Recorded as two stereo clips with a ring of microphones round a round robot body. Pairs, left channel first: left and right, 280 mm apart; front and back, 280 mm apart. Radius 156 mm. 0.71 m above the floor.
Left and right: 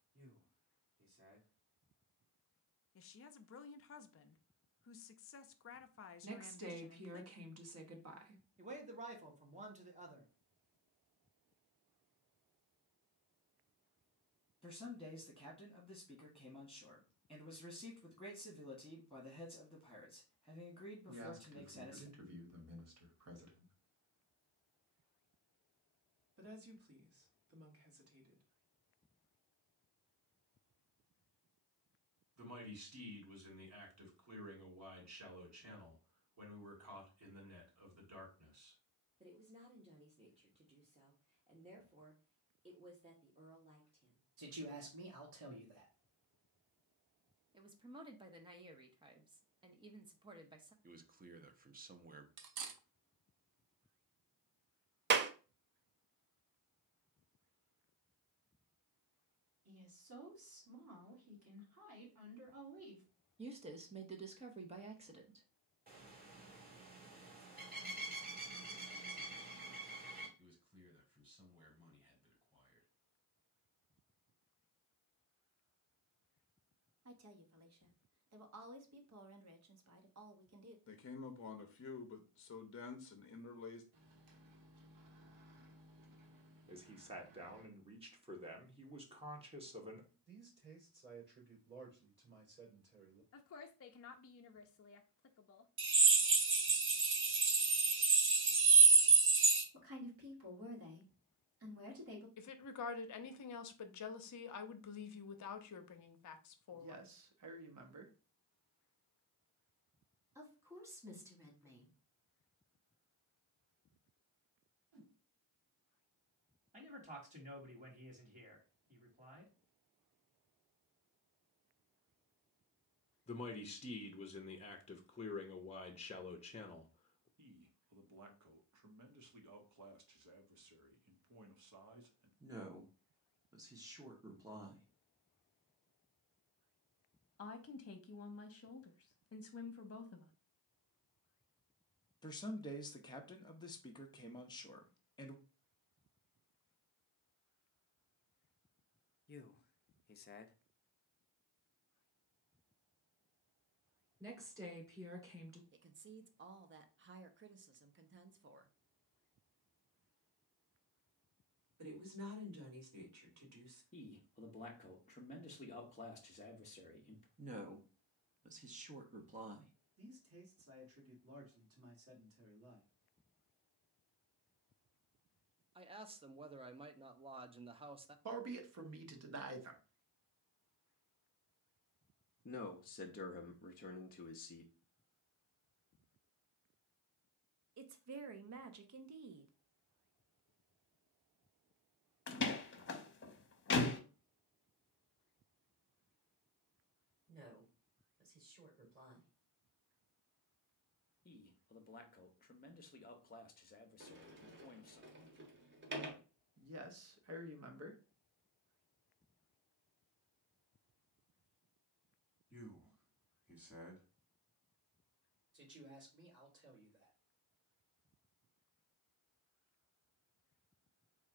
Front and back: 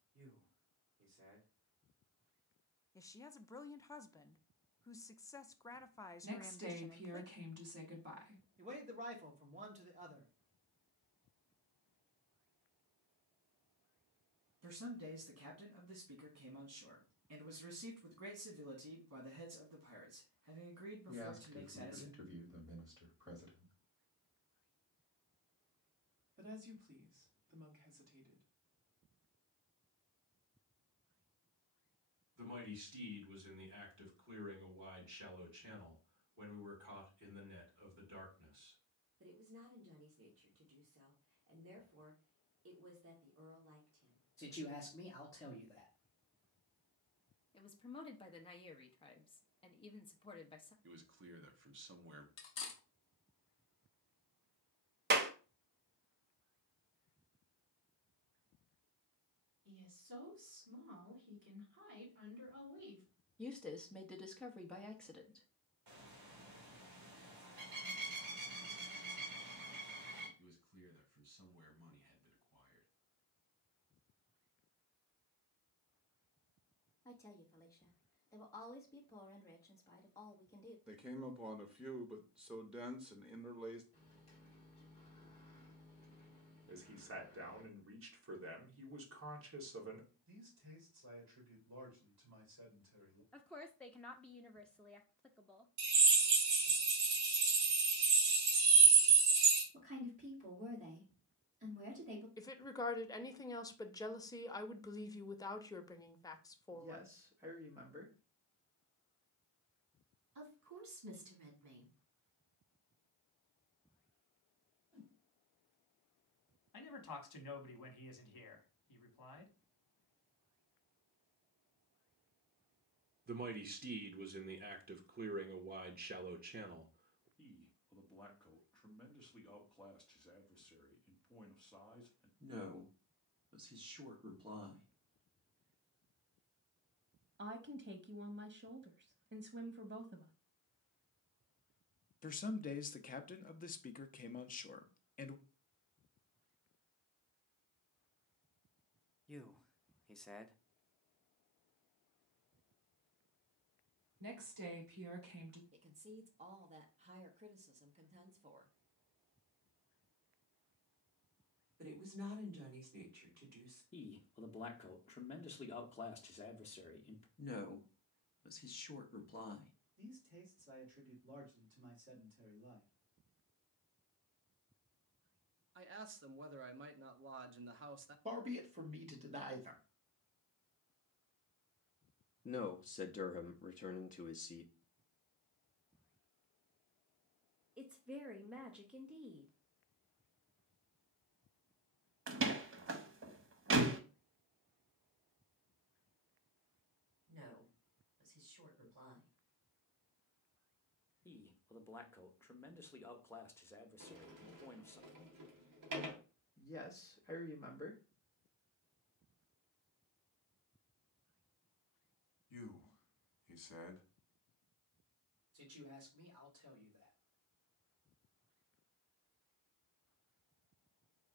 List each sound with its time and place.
0.1 s a man speaking: 130° right, 2 m
3.0 s a woman speaking: 75° left, 0.6 m
6.2 s a woman speaking: 125° right, 1.4 m
8.6 s a man speaking: 135° right, 1.1 m
14.6 s a man speaking: straight behind, 1.6 m
21.1 s a man speaking: 105° right, 1.9 m
26.4 s a woman speaking: 120° right, 1.7 m
32.4 s a man speaking: 125° right, 3 m
39.2 s a woman speaking: 155° right, 1.2 m
44.4 s a man speaking: 80° right, 1.1 m
47.5 s a woman speaking: 45° right, 0.7 m
50.8 s a man speaking: 145° right, 0.8 m
52.4 s cutlery clinking: 55° right, 0.6 m
55.1 s a clap: 135° right, 0.6 m
59.6 s a woman speaking: 125° right, 3 m
63.4 s a woman speaking: 80° right, 0.9 m
65.9 s a bird: 150° right, 1.8 m
70.4 s a man speaking: 165° right, 3 m
77.0 s a woman speaking: 80° right, 1.0 m
80.9 s a man speaking: 95° left, 0.7 m
83.9 s a microwave: 70° right, 1.1 m
86.7 s a man speaking: 155° right, 1.1 m
90.3 s a man speaking: 145° right, 3 m
93.3 s a woman speaking: 85° left, 0.5 m
95.8 s a drill: 140° right, 1.0 m
99.7 s a woman speaking: 115° right, 1.7 m
102.4 s a woman speaking: 75° left, 0.8 m
106.7 s a man speaking: 100° right, 1.1 m
110.3 s a woman speaking: 170° right, 1.9 m
114.9 s a whoosh: 95° right, 1.6 m
116.7 s a man speaking: 25° right, 1.3 m
123.3 s a man speaking: 145° left, 0.7 m
127.4 s a man speaking: 85° right, 1.2 m
132.4 s a woman speaking: 145° right, 1.0 m
137.4 s a woman speaking: 135° left, 0.8 m
142.2 s a man speaking: 30° left, 0.6 m
149.3 s a man speaking: 85° left, 0.6 m
154.2 s a woman speaking: 170° right, 2.5 m
155.7 s a woman speaking: 120° right, 0.7 m
161.8 s a woman speaking: 120° right, 1.9 m
163.9 s a man speaking: 45° left, 0.8 m
167.4 s a woman speaking: 40° right, 0.8 m
170.0 s a man speaking: 130° right, 1.8 m
175.8 s a man speaking: 155° right, 0.6 m
178.2 s a man speaking: 115° right, 1.0 m
182.4 s a man speaking: 50° left, 0.5 m
187.8 s a woman speaking: 95° right, 0.7 m
192.3 s a door slam: 140° left, 0.8 m
197.3 s a woman speaking: 150° right, 3 m
201.2 s a man speaking: 75° left, 0.9 m
204.0 s a sliding door: 145° right, 1.2 m
206.6 s a man speaking: 75° right, 1.0 m
212.5 s a man speaking: 5° right, 1.1 m
215.5 s a man speaking: 140° right, 2.5 m